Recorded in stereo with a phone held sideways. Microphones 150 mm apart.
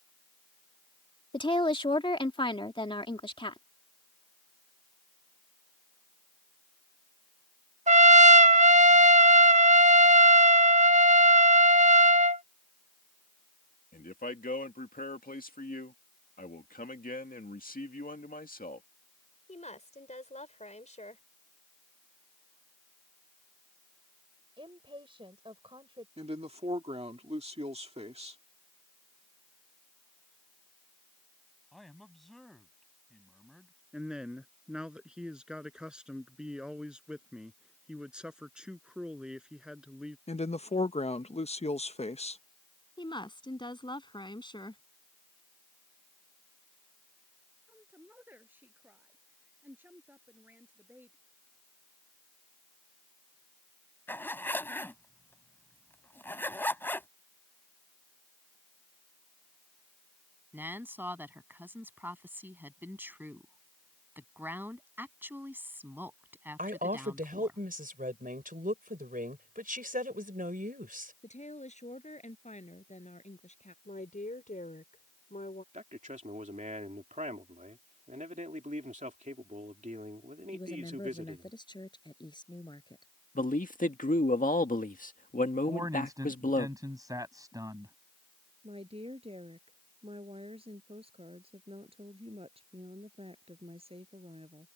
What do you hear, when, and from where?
1.3 s a woman speaking: 35° left (ahead or behind)
7.9 s a trumpet: 55° right (ahead or behind)
13.9 s a man speaking: 70° left (ahead or behind)
19.5 s a woman speaking: 50° left (ahead or behind)
24.6 s a woman speaking: 35° right (ahead or behind)
26.2 s a woman speaking: 45° right (ahead or behind)
31.7 s a man speaking: centre (ahead or behind)
33.9 s a man speaking: 5° right (ahead or behind)
40.3 s a woman speaking: 45° left (ahead or behind)
43.0 s a woman speaking: 30° left (ahead or behind)
47.7 s a woman speaking: 10° right (ahead or behind)
54.1 s a zipper: 15° left (ahead or behind)
60.5 s a woman speaking: 15° right (ahead or behind)
66.6 s a woman speaking: 70° right (ahead or behind)
71.2 s a woman speaking: 50° left (ahead or behind)
73.8 s a woman speaking: 65° left (ahead or behind)
75.7 s a man speaking: 55° right (ahead or behind)
80.5 s a woman speaking: 30° left (ahead or behind)
83.3 s a man speaking: 65° left (ahead or behind)
85.7 s a man speaking: 25° right (ahead or behind)
88.6 s a woman speaking: 40° right (ahead or behind)